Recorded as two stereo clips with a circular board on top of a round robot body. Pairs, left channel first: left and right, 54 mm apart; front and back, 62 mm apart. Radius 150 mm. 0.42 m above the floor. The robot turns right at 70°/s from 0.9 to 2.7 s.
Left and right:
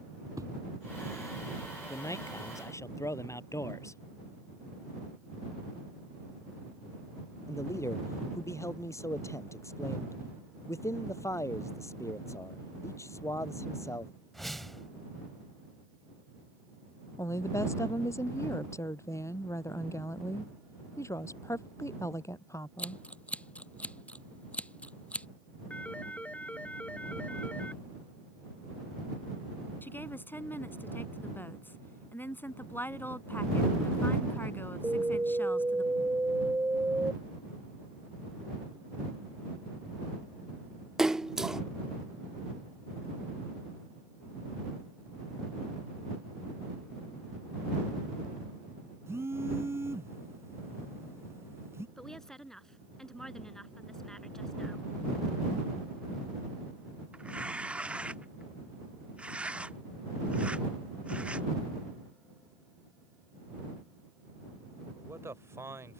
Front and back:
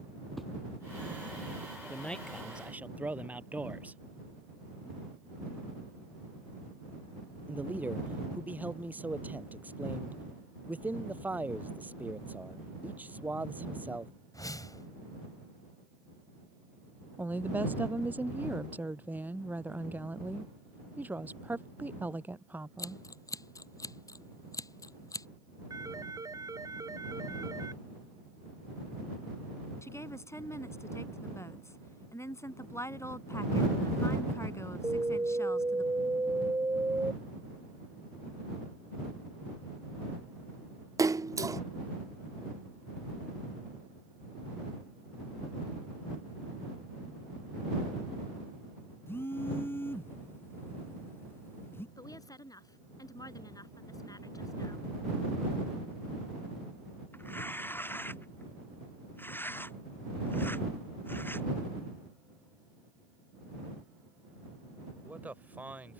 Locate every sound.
0.4 s a thud: 90° right
1.9 s a man speaking: 60° left; by 4.0 s 115° left
7.5 s a man speaking: 115° left
14.3 s a whoosh: 5° left
17.2 s a woman speaking: 120° left
22.8 s scissors: 25° left
25.7 s a phone ringing: 155° left
29.8 s a woman speaking: 40° left
34.8 s an alarm: 140° right
41.0 s a splash: 170° right
49.1 s a phone buzzing: 50° right
52.0 s a woman speaking: 10° left
57.1 s tearing paper: 30° right
65.0 s a man speaking: 120° right